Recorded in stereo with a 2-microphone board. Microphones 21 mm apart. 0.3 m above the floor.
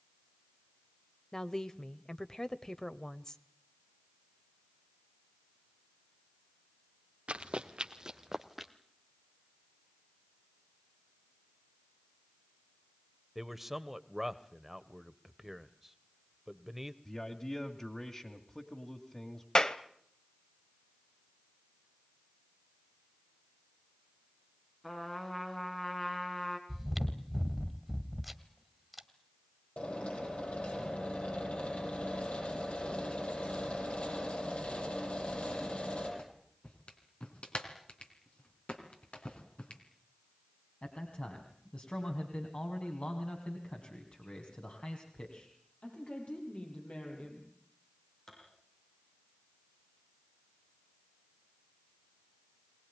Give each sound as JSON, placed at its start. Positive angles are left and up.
{"t": 1.3, "sound": "a woman speaking", "side_deg": 25, "distance_m": 1.0}
{"t": 7.3, "sound": "running footsteps", "side_deg": -75, "distance_m": 1.6}
{"t": 13.3, "sound": "a man speaking", "side_deg": -10, "distance_m": 1.0}
{"t": 17.1, "sound": "a man speaking", "side_deg": 30, "distance_m": 2.0}
{"t": 19.6, "sound": "a clap", "side_deg": 35, "distance_m": 1.0}
{"t": 24.8, "sound": "a trumpet", "side_deg": 10, "distance_m": 3.0}
{"t": 26.7, "sound": "chewing", "side_deg": 0, "distance_m": 1.9}
{"t": 29.8, "sound": "a drill", "side_deg": 75, "distance_m": 9.0}
{"t": 36.2, "sound": "a clap", "side_deg": 65, "distance_m": 3.0}
{"t": 40.8, "sound": "a man speaking", "side_deg": 60, "distance_m": 3.0}
{"t": 45.8, "sound": "a woman speaking", "side_deg": 60, "distance_m": 8.5}
{"t": 48.3, "sound": "dishes clattering", "side_deg": 25, "distance_m": 9.0}